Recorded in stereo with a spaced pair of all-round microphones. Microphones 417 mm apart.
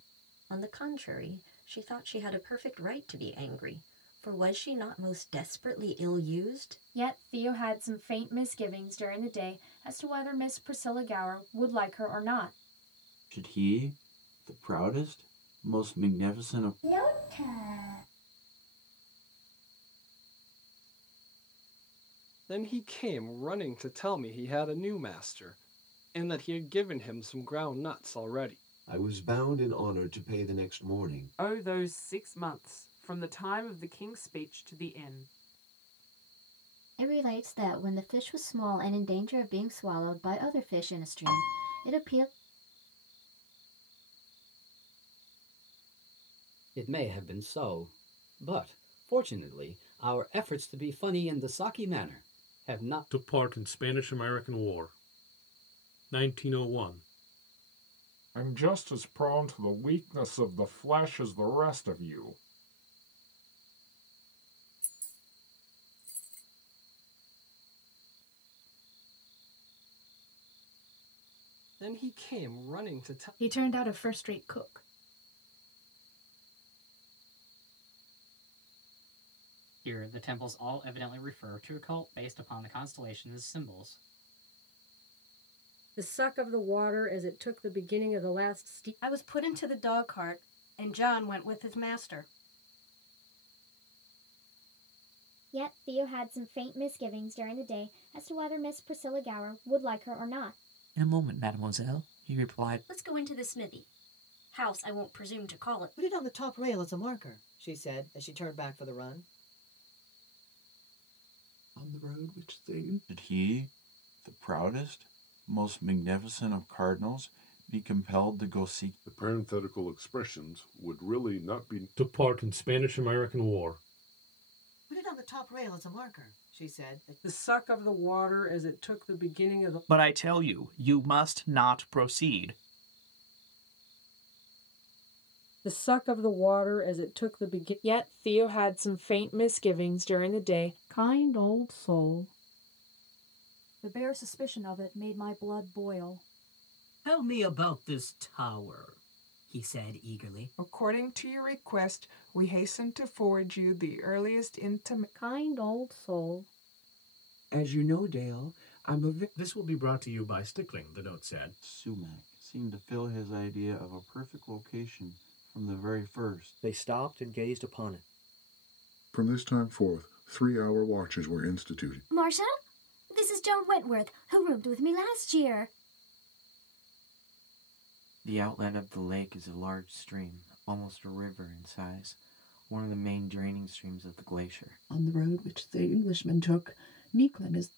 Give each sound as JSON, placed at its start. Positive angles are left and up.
{"t": 0.5, "sound": "a woman speaking", "side_deg": -60, "distance_m": 1.3}
{"t": 7.0, "sound": "a woman speaking", "side_deg": -85, "distance_m": 1.5}
{"t": 13.3, "sound": "a man speaking", "side_deg": -45, "distance_m": 0.9}
{"t": 16.8, "sound": "a child speaking", "side_deg": -80, "distance_m": 1.2}
{"t": 22.5, "sound": "a man speaking", "side_deg": 0, "distance_m": 0.6}
{"t": 28.9, "sound": "a man speaking", "side_deg": -65, "distance_m": 1.3}
{"t": 31.4, "sound": "a woman speaking", "side_deg": 5, "distance_m": 0.8}
{"t": 37.0, "sound": "a woman speaking", "side_deg": -55, "distance_m": 1.1}
{"t": 41.3, "sound": "a piano", "side_deg": -55, "distance_m": 1.2}
{"t": 46.8, "sound": "a man speaking", "side_deg": -15, "distance_m": 1.0}
{"t": 53.1, "sound": "a man speaking", "side_deg": 35, "distance_m": 0.7}
{"t": 58.4, "sound": "a man speaking", "side_deg": -60, "distance_m": 0.7}
{"t": 64.8, "sound": "keys jangling", "side_deg": -20, "distance_m": 0.9}
{"t": 71.8, "sound": "a man speaking", "side_deg": -75, "distance_m": 1.8}
{"t": 73.4, "sound": "a woman speaking", "side_deg": 35, "distance_m": 1.5}
{"t": 79.8, "sound": "a man speaking", "side_deg": -55, "distance_m": 1.6}
{"t": 86.0, "sound": "a woman speaking", "side_deg": -25, "distance_m": 1.0}
{"t": 89.0, "sound": "a woman speaking", "side_deg": 80, "distance_m": 0.9}
{"t": 95.5, "sound": "a woman speaking", "side_deg": -15, "distance_m": 0.8}
{"t": 101.0, "sound": "a woman speaking", "side_deg": -75, "distance_m": 0.6}
{"t": 102.9, "sound": "a woman speaking", "side_deg": 45, "distance_m": 1.6}
{"t": 106.0, "sound": "a man speaking", "side_deg": 15, "distance_m": 1.0}
{"t": 111.8, "sound": "a woman speaking", "side_deg": -45, "distance_m": 1.0}
{"t": 113.1, "sound": "a man speaking", "side_deg": -75, "distance_m": 0.8}
{"t": 119.1, "sound": "a man speaking", "side_deg": 10, "distance_m": 1.0}
{"t": 122.0, "sound": "a man speaking", "side_deg": -20, "distance_m": 0.9}
{"t": 124.9, "sound": "a man speaking", "side_deg": 65, "distance_m": 1.5}
{"t": 127.2, "sound": "a woman speaking", "side_deg": 80, "distance_m": 1.2}
{"t": 129.9, "sound": "a woman speaking", "side_deg": -65, "distance_m": 0.5}
{"t": 135.7, "sound": "a woman speaking", "side_deg": 10, "distance_m": 0.5}
{"t": 137.8, "sound": "a woman speaking", "side_deg": 15, "distance_m": 0.5}
{"t": 140.9, "sound": "a woman speaking", "side_deg": 50, "distance_m": 0.6}
{"t": 143.8, "sound": "a woman speaking", "side_deg": -5, "distance_m": 1.1}
{"t": 147.1, "sound": "a man speaking", "side_deg": 40, "distance_m": 1.6}
{"t": 150.6, "sound": "a woman speaking", "side_deg": 60, "distance_m": 0.9}
{"t": 155.2, "sound": "a woman speaking", "side_deg": 5, "distance_m": 0.7}
{"t": 157.5, "sound": "a woman speaking", "side_deg": 40, "distance_m": 1.6}
{"t": 159.4, "sound": "a man speaking", "side_deg": 40, "distance_m": 1.5}
{"t": 161.6, "sound": "a man speaking", "side_deg": -70, "distance_m": 1.8}
{"t": 166.6, "sound": "a man speaking", "side_deg": -20, "distance_m": 0.6}
{"t": 169.1, "sound": "a man speaking", "side_deg": 30, "distance_m": 0.9}
{"t": 172.1, "sound": "a woman speaking", "side_deg": -50, "distance_m": 0.6}
{"t": 178.2, "sound": "a man speaking", "side_deg": -50, "distance_m": 0.8}
{"t": 184.9, "sound": "a woman speaking", "side_deg": 85, "distance_m": 1.4}